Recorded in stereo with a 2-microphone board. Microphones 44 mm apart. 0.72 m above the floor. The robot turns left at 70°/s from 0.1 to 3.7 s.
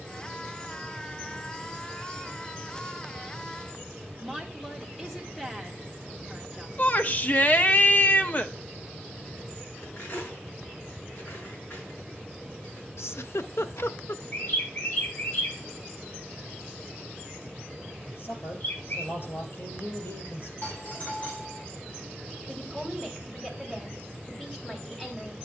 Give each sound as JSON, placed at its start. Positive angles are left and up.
{"t": 4.2, "sound": "a woman speaking", "side_deg": 5, "distance_m": 2.0}
{"t": 6.8, "sound": "a shout", "side_deg": 40, "distance_m": 1.0}
{"t": 9.8, "sound": "cutlery clinking", "side_deg": 60, "distance_m": 4.5}
{"t": 13.0, "sound": "a giggle", "side_deg": 65, "distance_m": 0.6}
{"t": 14.3, "sound": "a bird", "side_deg": 45, "distance_m": 5.0}
{"t": 18.1, "sound": "a man speaking", "side_deg": 60, "distance_m": 4.0}
{"t": 20.6, "sound": "a doorbell", "side_deg": 40, "distance_m": 4.5}
{"t": 22.5, "sound": "a woman speaking", "side_deg": 15, "distance_m": 4.0}